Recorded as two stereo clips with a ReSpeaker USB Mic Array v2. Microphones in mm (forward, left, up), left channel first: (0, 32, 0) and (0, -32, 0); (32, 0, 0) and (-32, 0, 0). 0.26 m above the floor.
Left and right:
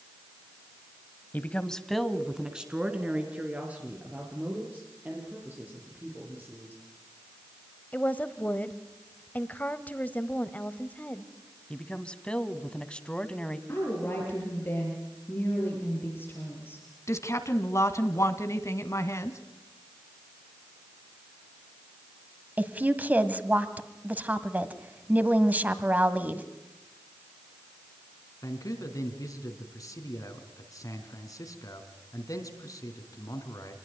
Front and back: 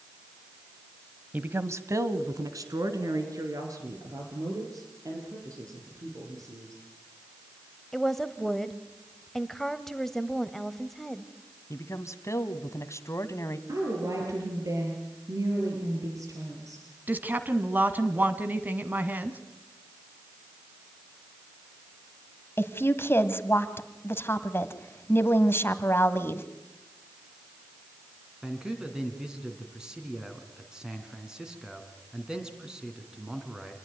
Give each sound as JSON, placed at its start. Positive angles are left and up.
{"t": 1.3, "sound": "a woman speaking", "azimuth_deg": 130, "distance_m": 1.2}
{"t": 7.9, "sound": "a woman speaking", "azimuth_deg": 75, "distance_m": 1.1}
{"t": 11.7, "sound": "a woman speaking", "azimuth_deg": 20, "distance_m": 1.5}
{"t": 13.7, "sound": "a woman speaking", "azimuth_deg": 150, "distance_m": 6.0}
{"t": 17.1, "sound": "a woman speaking", "azimuth_deg": 120, "distance_m": 1.8}
{"t": 22.6, "sound": "a woman speaking", "azimuth_deg": -30, "distance_m": 1.5}
{"t": 28.4, "sound": "a man speaking", "azimuth_deg": 100, "distance_m": 3.5}